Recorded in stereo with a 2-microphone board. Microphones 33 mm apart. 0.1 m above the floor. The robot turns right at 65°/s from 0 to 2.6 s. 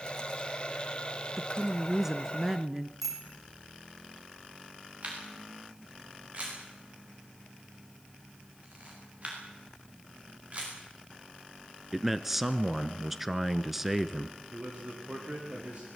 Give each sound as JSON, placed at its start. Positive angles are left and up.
{"t": 1.4, "sound": "a woman speaking", "side_deg": 0, "distance_m": 1.1}
{"t": 3.0, "sound": "a bicycle bell", "side_deg": -5, "distance_m": 4.0}
{"t": 5.0, "sound": "a camera shutter", "side_deg": -45, "distance_m": 9.5}
{"t": 11.9, "sound": "a man speaking", "side_deg": -10, "distance_m": 1.1}
{"t": 14.5, "sound": "a man speaking", "side_deg": -45, "distance_m": 7.5}